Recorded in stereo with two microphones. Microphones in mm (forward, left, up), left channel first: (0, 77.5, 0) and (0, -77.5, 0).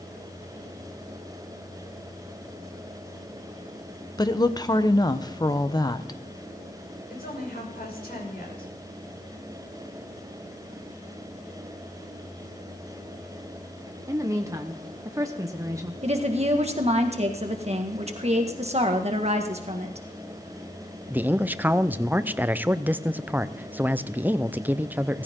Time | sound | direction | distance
4.2 | a woman speaking | 25° left (ahead or behind) | 0.8 m
7.1 | a woman speaking | 80° left | 5.5 m
14.1 | a woman speaking | 20° right (ahead or behind) | 1.1 m
16.0 | a woman speaking | 45° right (ahead or behind) | 1.7 m
21.1 | a man speaking | 10° right (ahead or behind) | 0.6 m